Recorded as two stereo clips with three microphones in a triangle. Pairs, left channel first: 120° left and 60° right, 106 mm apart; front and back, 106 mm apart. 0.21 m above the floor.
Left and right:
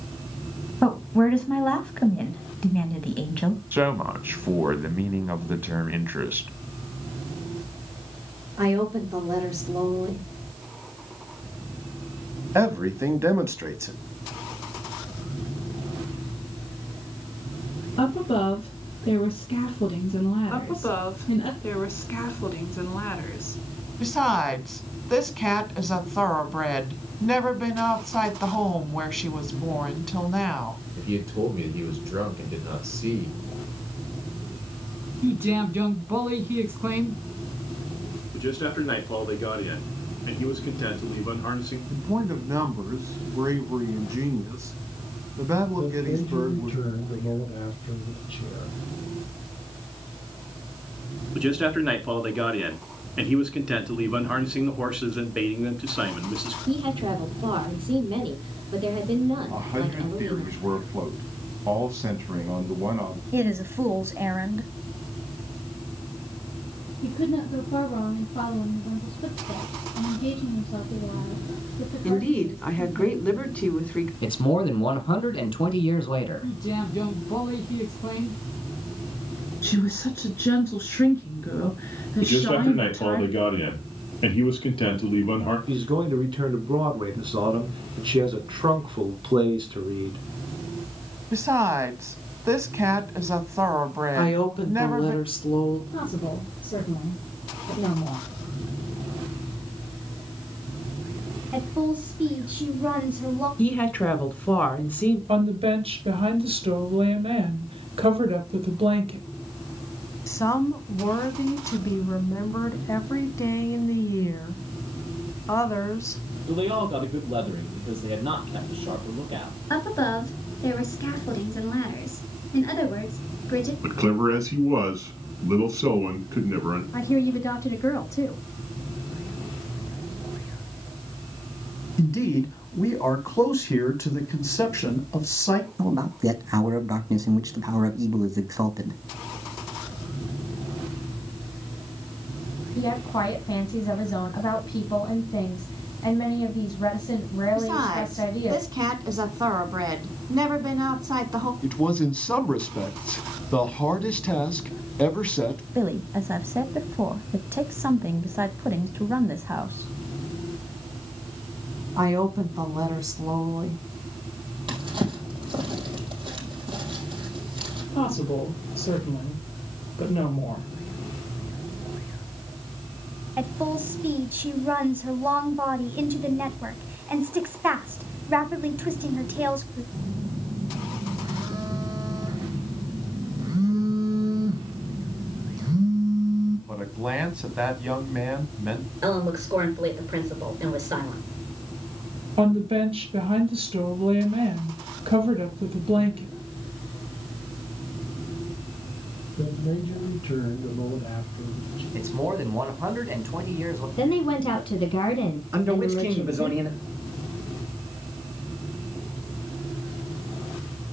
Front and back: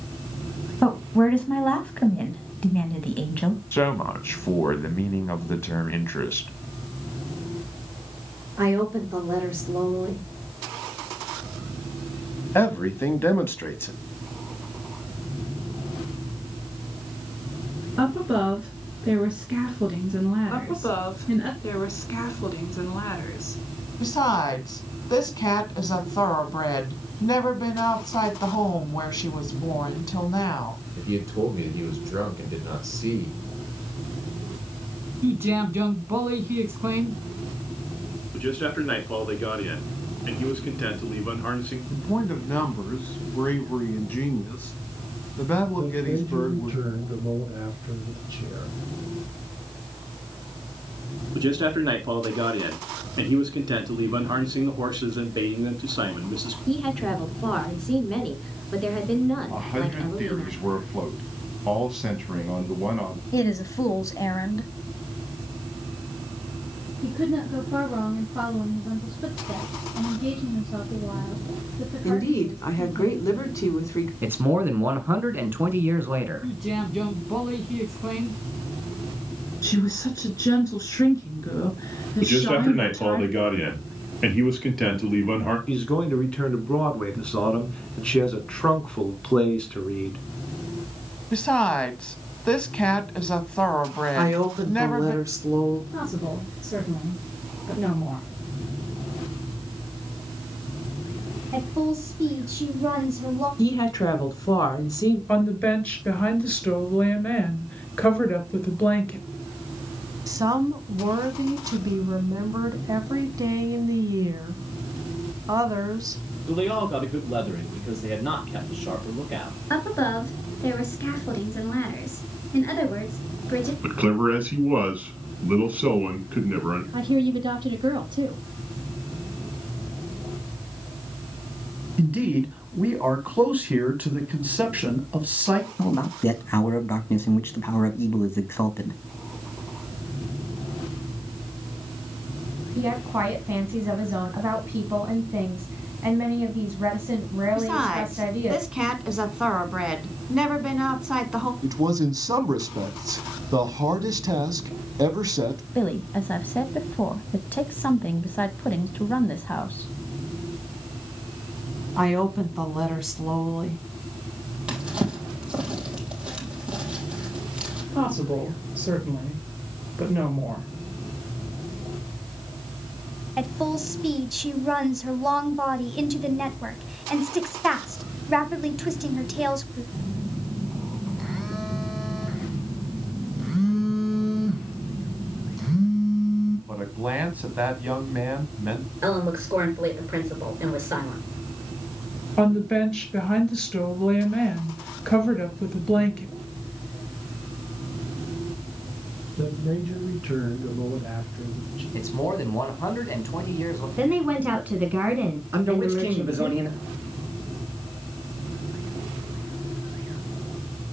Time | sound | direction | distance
0.8 | a woman speaking | 55° left | 1.3 m
3.7 | a man speaking | 25° right | 1.0 m
8.6 | a woman speaking | 115° right | 3.5 m
12.6 | a man speaking | 40° right | 1.3 m
18.0 | a woman speaking | 100° left | 2.5 m
20.5 | a woman speaking | 55° left | 2 m
24.0 | a woman speaking | 35° left | 1.9 m
31.0 | a man speaking | 120° right | 4.5 m
35.2 | a man speaking | 120° right | 2.5 m
38.3 | a man speaking | 75° left | 2.5 m
41.9 | a man speaking | 55° right | 1.1 m
45.8 | a man speaking | 125° left | 3 m
51.4 | a man speaking | 140° right | 2 m
56.7 | a woman speaking | 85° right | 2.5 m
59.5 | a man speaking | 95° right | 1.4 m
63.3 | a woman speaking | 20° right | 1.2 m
67.0 | a woman speaking | 100° left | 3.5 m
72.0 | a woman speaking | 45° left | 1.8 m
74.2 | a man speaking | 115° left | 1.6 m
76.4 | a man speaking | 95° left | 1.6 m
79.6 | a woman speaking | 60° left | 3 m
82.2 | a man speaking | 90° left | 3.5 m
85.7 | a man speaking | 80° right | 2 m
91.3 | a woman speaking | 70° right | 1.3 m
94.2 | a woman speaking | 125° left | 2.5 m
95.9 | a woman speaking | 85° left | 3.5 m
101.5 | a woman speaking | 130° right | 1.8 m
103.6 | a woman speaking | 50° left | 1.9 m
105.3 | a woman speaking | 75° right | 2.5 m
110.3 | a woman speaking | 160° left | 1.3 m
116.5 | a man speaking | 90° right | 3.5 m
119.7 | a woman speaking | 65° left | 3 m
123.8 | a man speaking | 110° right | 2.5 m
126.9 | a woman speaking | 170° left | 1.7 m
132.0 | a man speaking | 125° left | 1.8 m
135.8 | a man speaking | 50° right | 1.2 m
142.8 | a woman speaking | 125° left | 1.6 m
147.6 | a woman speaking | 100° right | 2.0 m
151.6 | a man speaking | 170° right | 1.1 m
155.8 | a woman speaking | 50° right | 1.1 m
162.0 | a woman speaking | 95° right | 1.3 m
164.7 | a drawer | 100° right | 3.5 m
167.9 | a woman speaking | 105° left | 3.5 m
173.4 | a woman speaking | 95° right | 1.1 m
179.9 | a phone buzzing | 90° right | 1.2 m
186.7 | a man speaking | 125° right | 1.7 m
189.0 | a woman speaking | 115° right | 4 m
192.4 | a woman speaking | 85° right | 3.5 m
199.4 | a man speaking | 95° left | 2.5 m
201.9 | a man speaking | 25° right | 1.8 m
204.0 | a woman speaking | 110° left | 1.7 m
205.5 | a man speaking | 115° right | 3 m